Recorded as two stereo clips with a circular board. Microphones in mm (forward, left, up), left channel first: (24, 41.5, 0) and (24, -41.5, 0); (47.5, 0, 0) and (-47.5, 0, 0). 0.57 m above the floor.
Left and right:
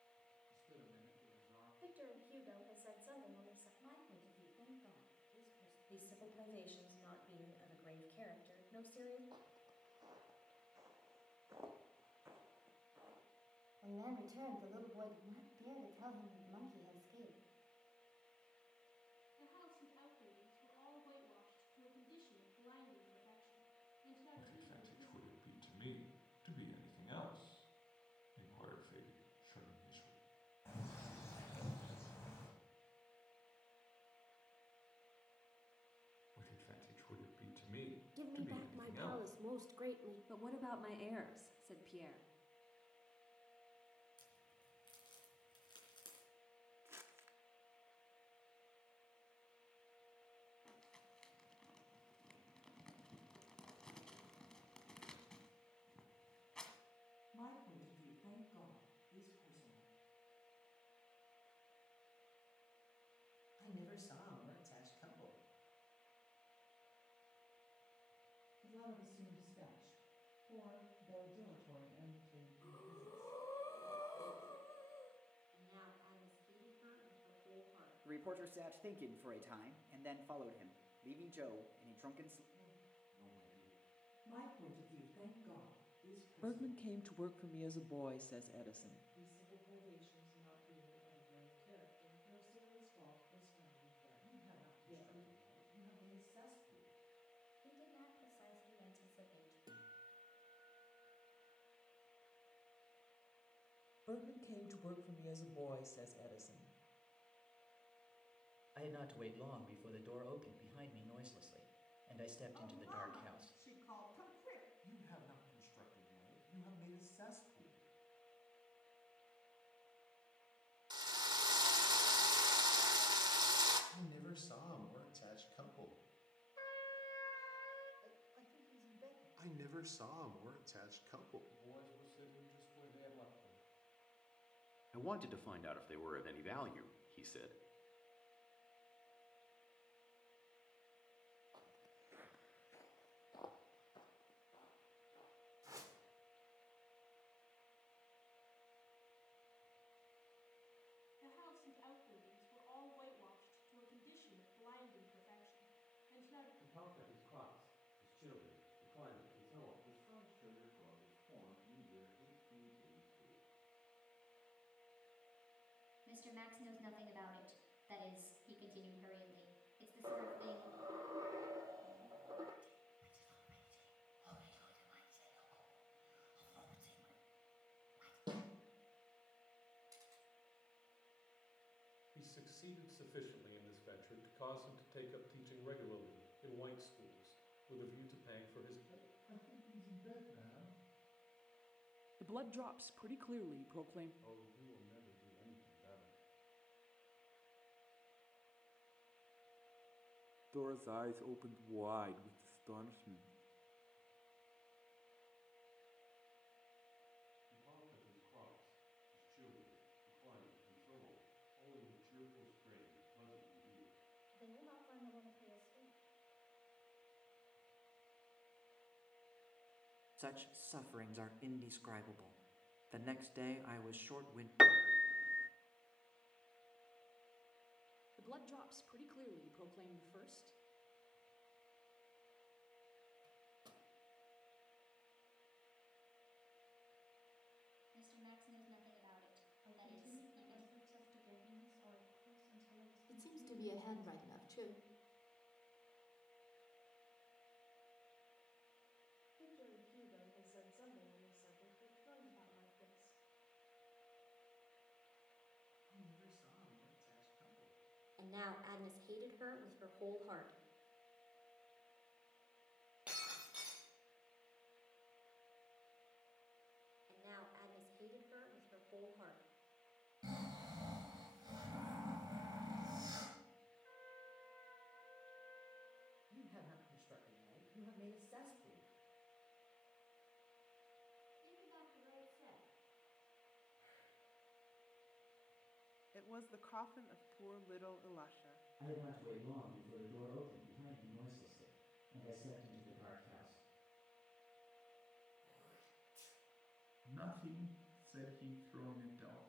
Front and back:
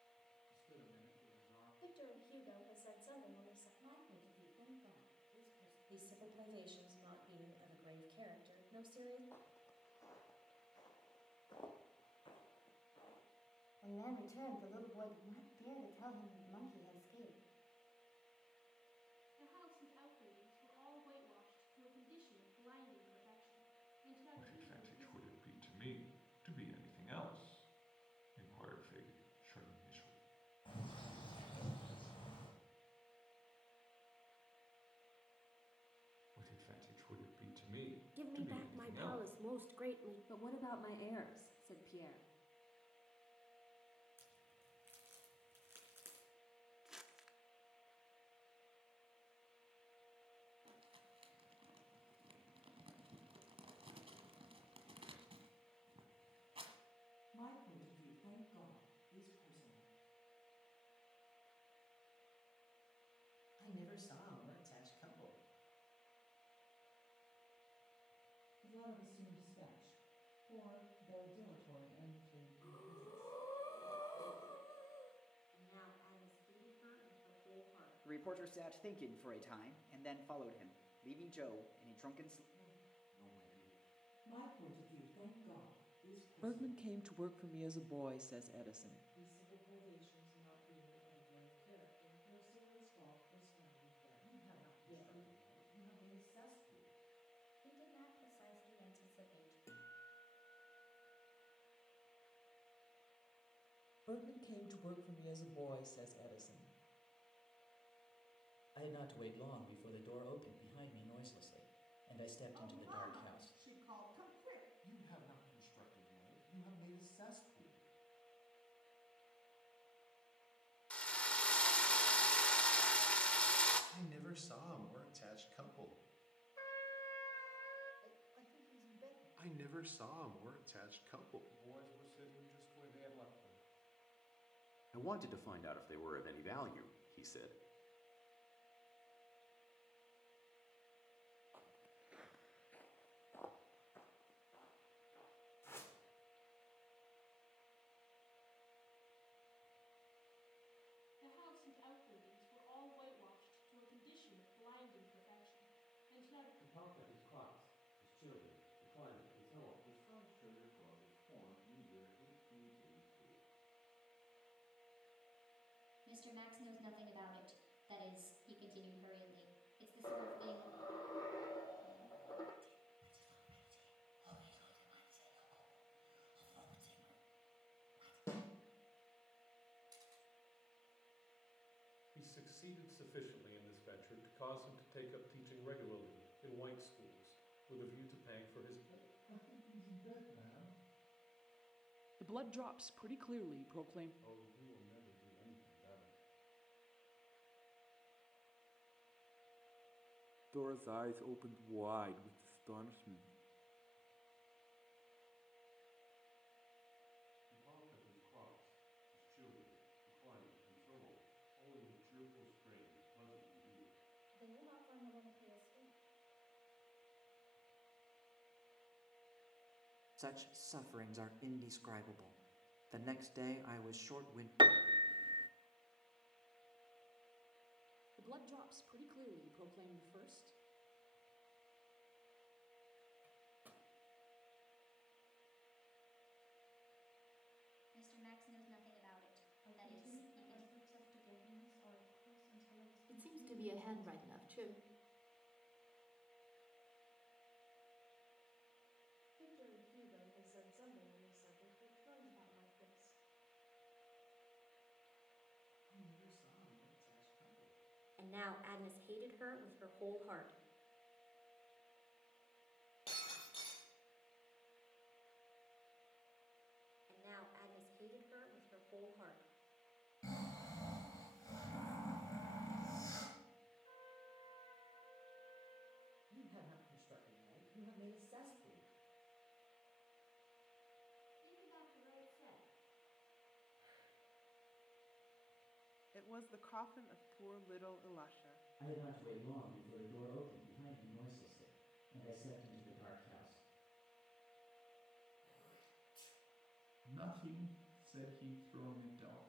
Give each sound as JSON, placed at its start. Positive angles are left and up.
{"t": 0.5, "sound": "a man speaking", "azimuth_deg": -40, "distance_m": 5.5}
{"t": 1.8, "sound": "a woman speaking", "azimuth_deg": -25, "distance_m": 2.5}
{"t": 3.8, "sound": "a woman speaking", "azimuth_deg": 180, "distance_m": 2.5}
{"t": 5.9, "sound": "a woman speaking", "azimuth_deg": 155, "distance_m": 3.0}
{"t": 9.3, "sound": "footsteps", "azimuth_deg": -65, "distance_m": 1.6}
{"t": 13.8, "sound": "a woman speaking", "azimuth_deg": -50, "distance_m": 3.5}
{"t": 19.4, "sound": "a woman speaking", "azimuth_deg": 115, "distance_m": 4.5}
{"t": 24.4, "sound": "a man speaking", "azimuth_deg": 75, "distance_m": 3.5}
{"t": 30.6, "sound": "a bird", "azimuth_deg": 30, "distance_m": 6.5}
{"t": 36.4, "sound": "a man speaking", "azimuth_deg": 145, "distance_m": 2.5}
{"t": 38.2, "sound": "a woman speaking", "azimuth_deg": -115, "distance_m": 1.1}
{"t": 40.3, "sound": "a woman speaking", "azimuth_deg": 0, "distance_m": 1.1}
{"t": 44.2, "sound": "a crack", "azimuth_deg": 115, "distance_m": 3.5}
{"t": 46.9, "sound": "crumpling", "azimuth_deg": -100, "distance_m": 1.0}
{"t": 50.6, "sound": "crumpling", "azimuth_deg": 170, "distance_m": 1.6}
{"t": 57.3, "sound": "a woman speaking", "azimuth_deg": 30, "distance_m": 5.5}
{"t": 63.6, "sound": "a man speaking", "azimuth_deg": 45, "distance_m": 4.0}
{"t": 68.6, "sound": "a woman speaking", "azimuth_deg": -10, "distance_m": 9.5}
{"t": 72.6, "sound": "breathing", "azimuth_deg": 45, "distance_m": 3.0}
{"t": 75.5, "sound": "a woman speaking", "azimuth_deg": -55, "distance_m": 5.0}
{"t": 78.0, "sound": "a man speaking", "azimuth_deg": -70, "distance_m": 1.2}
{"t": 82.5, "sound": "a man speaking", "azimuth_deg": -60, "distance_m": 4.5}
{"t": 84.2, "sound": "a woman speaking", "azimuth_deg": 10, "distance_m": 9.0}
{"t": 86.4, "sound": "a woman speaking", "azimuth_deg": 125, "distance_m": 0.9}
{"t": 89.1, "sound": "a woman speaking", "azimuth_deg": 5, "distance_m": 9.5}
{"t": 94.2, "sound": "a man speaking", "azimuth_deg": -40, "distance_m": 4.0}
{"t": 97.6, "sound": "a woman speaking", "azimuth_deg": 50, "distance_m": 3.0}
{"t": 99.7, "sound": "a guitar", "azimuth_deg": -60, "distance_m": 1.7}
{"t": 104.1, "sound": "a woman speaking", "azimuth_deg": 40, "distance_m": 2.0}
{"t": 108.8, "sound": "a man speaking", "azimuth_deg": -15, "distance_m": 2.0}
{"t": 112.5, "sound": "a woman speaking", "azimuth_deg": 145, "distance_m": 5.0}
{"t": 114.8, "sound": "a man speaking", "azimuth_deg": 30, "distance_m": 3.5}
{"t": 120.9, "sound": "a drill", "azimuth_deg": -75, "distance_m": 1.5}
{"t": 123.9, "sound": "a man speaking", "azimuth_deg": 90, "distance_m": 2.5}
{"t": 126.6, "sound": "a trumpet", "azimuth_deg": 50, "distance_m": 1.6}
{"t": 128.0, "sound": "a man speaking", "azimuth_deg": -135, "distance_m": 2.0}
{"t": 129.4, "sound": "a man speaking", "azimuth_deg": -115, "distance_m": 1.2}
{"t": 131.5, "sound": "a man speaking", "azimuth_deg": 90, "distance_m": 3.0}
{"t": 134.9, "sound": "a man speaking", "azimuth_deg": 25, "distance_m": 1.1}
{"t": 141.5, "sound": "footsteps", "azimuth_deg": -115, "distance_m": 1.2}
{"t": 145.6, "sound": "a whoosh", "azimuth_deg": -60, "distance_m": 2.0}
{"t": 151.2, "sound": "a woman speaking", "azimuth_deg": 35, "distance_m": 3.5}
{"t": 156.6, "sound": "a man speaking", "azimuth_deg": -10, "distance_m": 8.0}
{"t": 159.8, "sound": "a man speaking", "azimuth_deg": -50, "distance_m": 5.0}
{"t": 166.1, "sound": "a woman speaking", "azimuth_deg": -160, "distance_m": 4.0}
{"t": 170.0, "sound": "a dropped coin", "azimuth_deg": -45, "distance_m": 2.0}
{"t": 172.6, "sound": "whispering", "azimuth_deg": -165, "distance_m": 5.0}
{"t": 178.3, "sound": "a snare drum", "azimuth_deg": -60, "distance_m": 3.5}
{"t": 179.9, "sound": "a camera shutter", "azimuth_deg": -135, "distance_m": 4.0}
{"t": 182.2, "sound": "a man speaking", "azimuth_deg": 55, "distance_m": 2.5}
{"t": 188.9, "sound": "a man speaking", "azimuth_deg": 20, "distance_m": 8.5}
{"t": 192.2, "sound": "a woman speaking", "azimuth_deg": -115, "distance_m": 0.7}
{"t": 194.2, "sound": "a man speaking", "azimuth_deg": 25, "distance_m": 1.5}
{"t": 200.5, "sound": "a man speaking", "azimuth_deg": -130, "distance_m": 0.7}
{"t": 207.5, "sound": "a man speaking", "azimuth_deg": -125, "distance_m": 3.5}
{"t": 214.3, "sound": "a woman speaking", "azimuth_deg": 165, "distance_m": 2.5}
{"t": 220.2, "sound": "a man speaking", "azimuth_deg": -145, "distance_m": 1.1}
{"t": 224.6, "sound": "a piano", "azimuth_deg": -170, "distance_m": 0.5}
{"t": 228.2, "sound": "a woman speaking", "azimuth_deg": 170, "distance_m": 1.3}
{"t": 233.2, "sound": "a microwave", "azimuth_deg": -110, "distance_m": 1.6}
{"t": 237.9, "sound": "a woman speaking", "azimuth_deg": -80, "distance_m": 4.0}
{"t": 239.6, "sound": "a woman speaking", "azimuth_deg": -45, "distance_m": 4.0}
{"t": 243.1, "sound": "a woman speaking", "azimuth_deg": 110, "distance_m": 2.0}
{"t": 249.4, "sound": "a woman speaking", "azimuth_deg": 140, "distance_m": 2.0}
{"t": 255.9, "sound": "a man speaking", "azimuth_deg": -10, "distance_m": 7.0}
{"t": 258.2, "sound": "a woman speaking", "azimuth_deg": -115, "distance_m": 1.8}
{"t": 263.1, "sound": "breaking glass", "azimuth_deg": -15, "distance_m": 9.5}
{"t": 267.1, "sound": "a woman speaking", "azimuth_deg": -130, "distance_m": 2.0}
{"t": 270.2, "sound": "snoring", "azimuth_deg": -50, "distance_m": 6.0}
{"t": 273.8, "sound": "a trumpet", "azimuth_deg": 15, "distance_m": 4.0}
{"t": 276.3, "sound": "a man speaking", "azimuth_deg": -160, "distance_m": 2.5}
{"t": 281.4, "sound": "a woman speaking", "azimuth_deg": -50, "distance_m": 6.5}
{"t": 283.8, "sound": "whispering", "azimuth_deg": 140, "distance_m": 5.5}
{"t": 286.1, "sound": "a woman speaking", "azimuth_deg": 50, "distance_m": 0.6}
{"t": 288.8, "sound": "a man speaking", "azimuth_deg": -40, "distance_m": 4.5}
{"t": 295.4, "sound": "throat clearing", "azimuth_deg": -30, "distance_m": 7.0}
{"t": 297.1, "sound": "a man speaking", "azimuth_deg": -155, "distance_m": 6.5}